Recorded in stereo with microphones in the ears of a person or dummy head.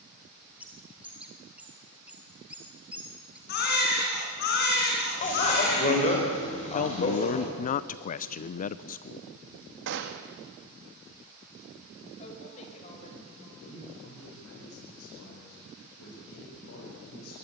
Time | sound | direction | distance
0.6 | a bird | 5° right (ahead or behind) | 1.3 m
3.5 | a baby crying | 55° left (ahead or behind) | 5 m
5.2 | a bicycle bell | 40° left (ahead or behind) | 4.5 m
6.7 | a man speaking | 45° left (ahead or behind) | 0.5 m
9.9 | a gunshot | 60° right (ahead or behind) | 1.6 m
12.2 | a woman speaking | 35° left (ahead or behind) | 6 m
13.6 | a man speaking | 85° left | 6.5 m